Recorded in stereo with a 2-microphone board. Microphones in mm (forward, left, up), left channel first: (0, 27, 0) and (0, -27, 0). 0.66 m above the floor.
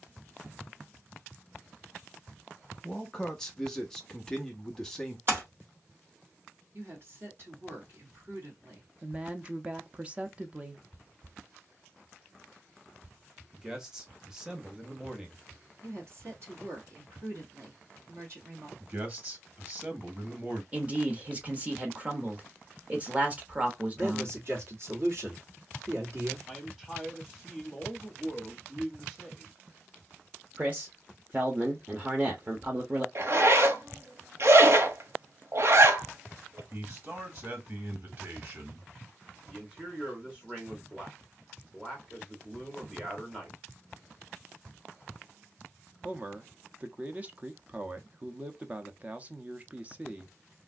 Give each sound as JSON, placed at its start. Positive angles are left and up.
{"t": 2.8, "sound": "a man speaking", "side_deg": 10, "distance_m": 0.9}
{"t": 5.3, "sound": "a splash", "side_deg": -45, "distance_m": 1.8}
{"t": 6.7, "sound": "a woman speaking", "side_deg": -45, "distance_m": 1.7}
{"t": 9.0, "sound": "a woman speaking", "side_deg": -20, "distance_m": 0.5}
{"t": 13.5, "sound": "a man speaking", "side_deg": -10, "distance_m": 0.8}
{"t": 15.8, "sound": "a woman speaking", "side_deg": -55, "distance_m": 1.4}
{"t": 18.8, "sound": "a man speaking", "side_deg": -35, "distance_m": 1.2}
{"t": 20.7, "sound": "a man speaking", "side_deg": -25, "distance_m": 1.1}
{"t": 23.9, "sound": "a man speaking", "side_deg": -55, "distance_m": 1.8}
{"t": 26.5, "sound": "a man speaking", "side_deg": -5, "distance_m": 1.3}
{"t": 30.6, "sound": "a man speaking", "side_deg": -30, "distance_m": 0.7}
{"t": 33.1, "sound": "a zipper", "side_deg": -55, "distance_m": 0.7}
{"t": 36.7, "sound": "a man speaking", "side_deg": -45, "distance_m": 1.8}
{"t": 39.5, "sound": "a man speaking", "side_deg": -15, "distance_m": 1.2}
{"t": 46.0, "sound": "a man speaking", "side_deg": -25, "distance_m": 0.5}